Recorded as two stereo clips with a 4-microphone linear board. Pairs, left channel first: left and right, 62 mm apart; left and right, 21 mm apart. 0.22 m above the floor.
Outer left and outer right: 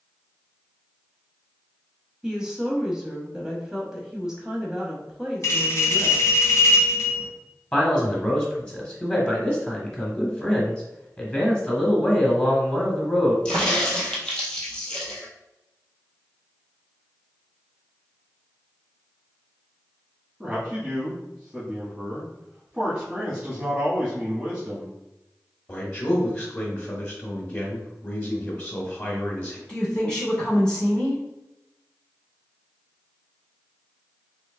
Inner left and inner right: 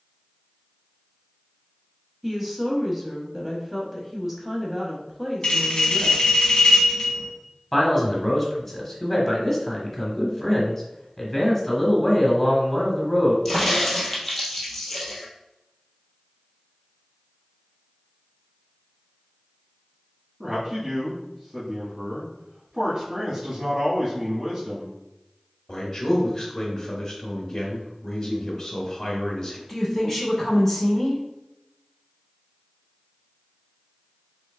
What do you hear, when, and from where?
2.2 s a woman speaking: 10° right (ahead or behind), 0.9 m
5.4 s a bell: 50° left (ahead or behind), 0.7 m
7.7 s a man speaking: 20° left (ahead or behind), 1.2 m
13.4 s a crack: 15° left (ahead or behind), 1.4 m
20.4 s a man speaking: 15° right (ahead or behind), 1.7 m
25.7 s a man speaking: 20° left (ahead or behind), 1.0 m
29.7 s a woman speaking: 15° left (ahead or behind), 1.7 m